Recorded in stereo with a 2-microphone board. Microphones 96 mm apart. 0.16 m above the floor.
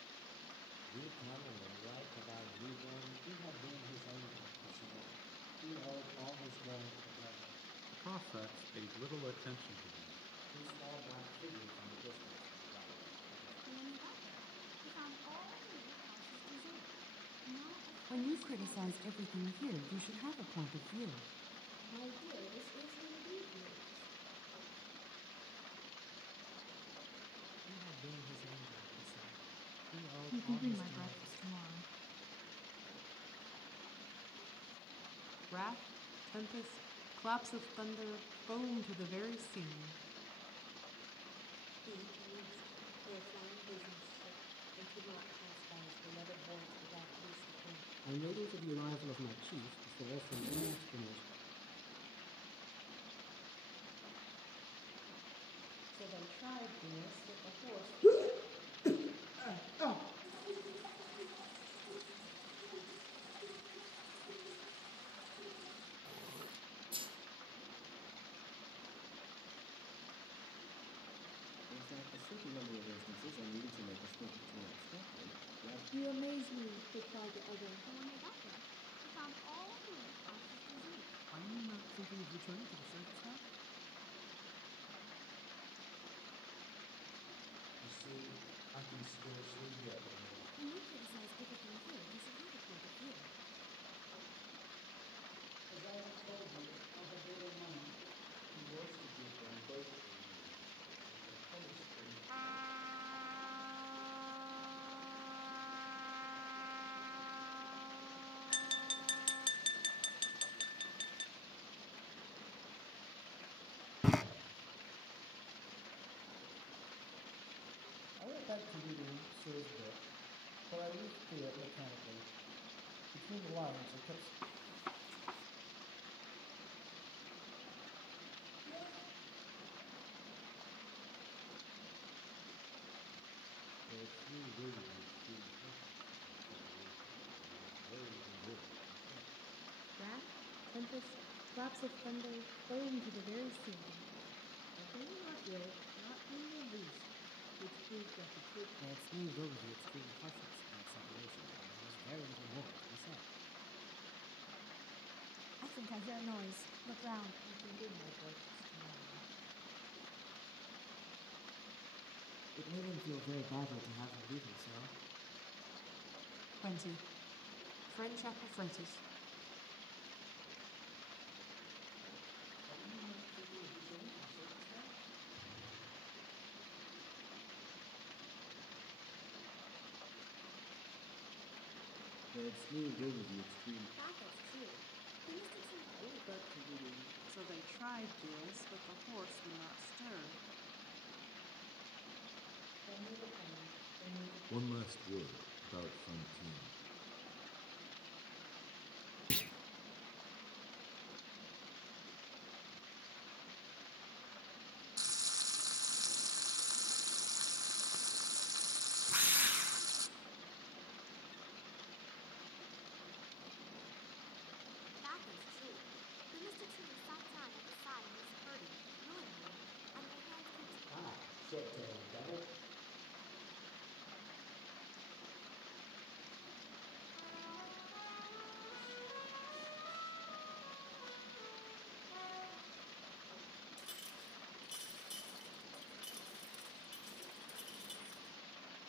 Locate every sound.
0.9 s a man speaking: 30° left (ahead or behind), 3 m; by 3.1 s 75° left (ahead or behind), 3.5 m
3.2 s a man speaking: 35° left (ahead or behind), 4 m
7.9 s a man speaking: 15° right (ahead or behind), 1.8 m
10.5 s a man speaking: 35° left (ahead or behind), 7 m
13.7 s a woman speaking: 50° right (ahead or behind), 1.9 m
18.1 s a woman speaking: 15° right (ahead or behind), 1.2 m
21.8 s a woman speaking: 75° left (ahead or behind), 7 m
27.7 s a man speaking: centre (ahead or behind), 2.5 m
30.3 s a woman speaking: 10° left (ahead or behind), 1.8 m
35.5 s a woman speaking: 5° left (ahead or behind), 1.4 m
41.9 s a woman speaking: 80° left, 8 m
48.0 s a woman speaking: 55° left (ahead or behind), 1.8 m
50.2 s a zipper: 10° left (ahead or behind), 0.7 m
55.9 s a woman speaking: 10° left (ahead or behind), 6 m
58.0 s a shout: 30° left (ahead or behind), 2 m
60.2 s dripping: 35° right (ahead or behind), 4 m
66.0 s throat clearing: 65° right (ahead or behind), 1.1 m
71.7 s a man speaking: 35° left (ahead or behind), 3.5 m
75.9 s a woman speaking: 65° left (ahead or behind), 2.5 m
77.9 s a woman speaking: 10° left (ahead or behind), 1.3 m
81.3 s a man speaking: 5° left (ahead or behind), 1.3 m
87.8 s a man speaking: 65° left (ahead or behind), 8.5 m
90.6 s a woman speaking: 20° left (ahead or behind), 2 m
95.7 s a man speaking: 80° left, 8 m
98.5 s a man speaking: 15° right (ahead or behind), 9 m
102.3 s a trumpet: 35° right (ahead or behind), 1.5 m
108.5 s tapping: 60° left (ahead or behind), 0.9 m
114.0 s a door slam: centre (ahead or behind), 0.8 m
118.2 s a man speaking: 45° right (ahead or behind), 4 m
124.4 s a gunshot: 5° right (ahead or behind), 0.7 m
128.7 s a child speaking: 75° left (ahead or behind), 4 m
133.9 s a man speaking: 50° left (ahead or behind), 3 m
140.0 s a woman speaking: 30° right (ahead or behind), 2.5 m
144.8 s a woman speaking: 50° left (ahead or behind), 1.5 m
148.8 s a man speaking: 20° left (ahead or behind), 1.3 m
155.6 s a woman speaking: 25° right (ahead or behind), 1.1 m
157.4 s a woman speaking: 5° left (ahead or behind), 6 m
162.6 s a man speaking: 35° left (ahead or behind), 1.9 m
166.6 s a woman speaking: 30° left (ahead or behind), 1.9 m
172.7 s a man speaking: 35° left (ahead or behind), 8 m
175.3 s a splash: 70° left (ahead or behind), 7.5 m
182.3 s a man speaking: 20° left (ahead or behind), 2.0 m
184.0 s a woman speaking: 50° left (ahead or behind), 3 m
185.9 s a man speaking: 20° right (ahead or behind), 4 m
187.3 s a woman speaking: 25° right (ahead or behind), 1.5 m
192.9 s a woman speaking: 10° left (ahead or behind), 9.5 m
194.5 s a man speaking: 50° left (ahead or behind), 1.9 m
199.3 s a clunk: 15° left (ahead or behind), 0.6 m
205.0 s frying: 40° right (ahead or behind), 0.9 m
209.1 s a drill: 20° right (ahead or behind), 1.6 m
215.0 s a woman speaking: centre (ahead or behind), 2 m
220.9 s a man speaking: 40° left (ahead or behind), 7 m
227.2 s a trumpet: 40° left (ahead or behind), 6.5 m
233.8 s a clink: 5° right (ahead or behind), 3.5 m